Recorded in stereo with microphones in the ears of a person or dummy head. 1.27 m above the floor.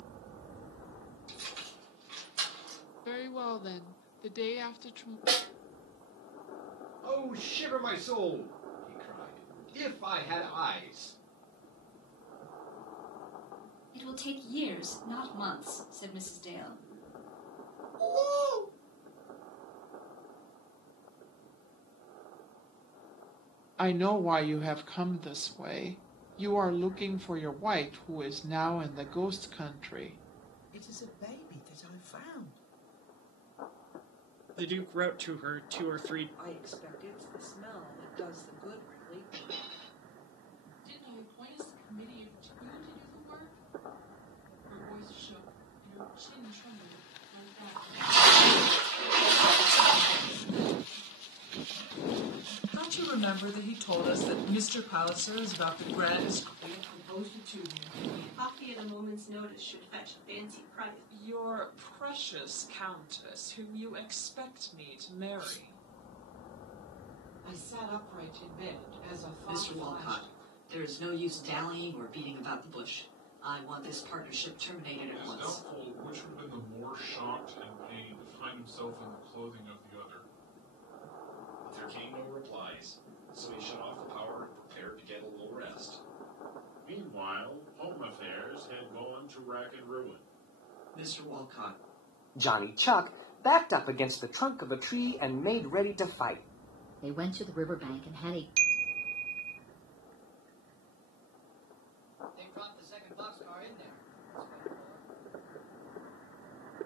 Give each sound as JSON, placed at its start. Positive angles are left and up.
{"t": 1.3, "sound": "keys jangling", "side_deg": -70, "distance_m": 5.5}
{"t": 3.0, "sound": "a woman speaking", "side_deg": 50, "distance_m": 0.5}
{"t": 5.3, "sound": "a snare drum", "side_deg": -90, "distance_m": 4.5}
{"t": 7.0, "sound": "a man speaking", "side_deg": -70, "distance_m": 2.0}
{"t": 13.9, "sound": "a woman speaking", "side_deg": 25, "distance_m": 3.5}
{"t": 18.0, "sound": "a bird", "side_deg": -70, "distance_m": 5.0}
{"t": 23.8, "sound": "a woman speaking", "side_deg": -5, "distance_m": 0.7}
{"t": 30.7, "sound": "a man speaking", "side_deg": 65, "distance_m": 0.9}
{"t": 34.6, "sound": "a man speaking", "side_deg": -55, "distance_m": 0.6}
{"t": 36.4, "sound": "a woman speaking", "side_deg": 5, "distance_m": 2.5}
{"t": 39.3, "sound": "a dropped coin", "side_deg": -80, "distance_m": 6.0}
{"t": 40.9, "sound": "a woman speaking", "side_deg": -85, "distance_m": 6.5}
{"t": 47.8, "sound": "a splash", "side_deg": -70, "distance_m": 3.0}
{"t": 52.7, "sound": "a woman speaking", "side_deg": 75, "distance_m": 1.5}
{"t": 56.6, "sound": "a man speaking", "side_deg": -55, "distance_m": 4.0}
{"t": 58.4, "sound": "a woman speaking", "side_deg": -60, "distance_m": 6.5}
{"t": 61.1, "sound": "a woman speaking", "side_deg": -65, "distance_m": 1.2}
{"t": 65.4, "sound": "cutlery clinking", "side_deg": -85, "distance_m": 5.0}
{"t": 67.4, "sound": "a woman speaking", "side_deg": -80, "distance_m": 4.5}
{"t": 69.5, "sound": "a woman speaking", "side_deg": -65, "distance_m": 6.5}
{"t": 75.1, "sound": "a man speaking", "side_deg": -70, "distance_m": 6.5}
{"t": 81.6, "sound": "a man speaking", "side_deg": -70, "distance_m": 4.5}
{"t": 86.8, "sound": "a man speaking", "side_deg": -75, "distance_m": 6.5}
{"t": 90.9, "sound": "a woman speaking", "side_deg": -85, "distance_m": 5.0}
{"t": 92.3, "sound": "a man speaking", "side_deg": 20, "distance_m": 0.6}
{"t": 97.0, "sound": "a woman speaking", "side_deg": -10, "distance_m": 0.5}
{"t": 98.6, "sound": "a chime", "side_deg": -30, "distance_m": 0.5}
{"t": 102.4, "sound": "a man speaking", "side_deg": -90, "distance_m": 4.0}